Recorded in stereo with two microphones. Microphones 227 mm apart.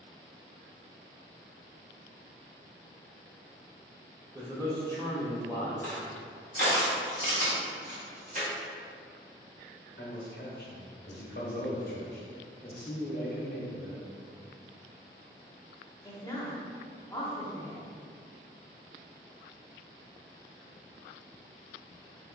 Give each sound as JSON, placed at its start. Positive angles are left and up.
{"t": 4.3, "sound": "a man speaking", "side_deg": -15, "distance_m": 1.2}
{"t": 5.8, "sound": "crushing", "side_deg": -40, "distance_m": 1.6}
{"t": 10.0, "sound": "a man speaking", "side_deg": 45, "distance_m": 0.9}
{"t": 16.1, "sound": "a woman speaking", "side_deg": 15, "distance_m": 0.9}